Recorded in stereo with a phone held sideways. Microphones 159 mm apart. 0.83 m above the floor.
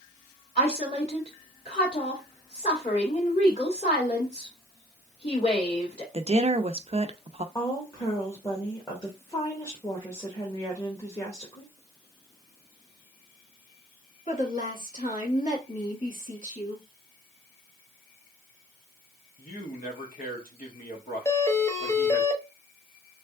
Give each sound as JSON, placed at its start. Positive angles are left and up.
{"t": 0.6, "sound": "a woman speaking", "side_deg": 40, "distance_m": 1.8}
{"t": 6.1, "sound": "a woman speaking", "side_deg": -40, "distance_m": 0.5}
{"t": 7.5, "sound": "a woman speaking", "side_deg": 20, "distance_m": 1.1}
{"t": 14.3, "sound": "a woman speaking", "side_deg": 55, "distance_m": 1.7}
{"t": 19.4, "sound": "a man speaking", "side_deg": 65, "distance_m": 1.6}
{"t": 21.2, "sound": "a doorbell", "side_deg": 20, "distance_m": 0.8}